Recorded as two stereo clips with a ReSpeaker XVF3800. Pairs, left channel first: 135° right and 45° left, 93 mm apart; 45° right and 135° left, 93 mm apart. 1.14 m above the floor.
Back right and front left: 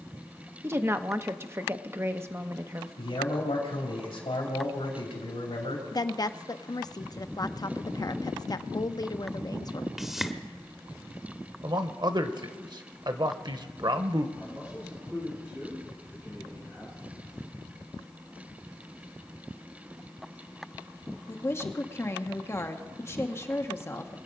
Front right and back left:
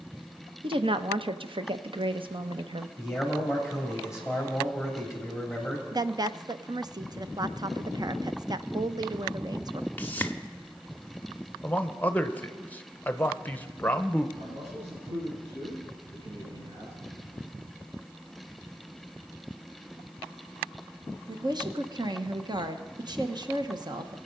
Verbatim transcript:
He did not want her to forget the greatest moment in her. Guglielmo Marconi is far more worthy to be remembered. Then Beth slipped from her seat to the flat top of the parapet, stepped boldly to where the reins were. Among other things, I bought these brown boots. Are mussels included too? Can you ask? The way she grew carrying her regard, which she had assured herself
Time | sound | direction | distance
0.6 | a woman speaking | 110° left | 0.7 m
3.0 | a man speaking | 145° right | 2.5 m
5.9 | a woman speaking | straight behind | 0.5 m
10.0 | a whoosh | 35° right | 0.7 m
11.6 | a man speaking | 25° left | 0.9 m
14.4 | a man speaking | 110° left | 6 m
21.3 | a woman speaking | 170° left | 1.0 m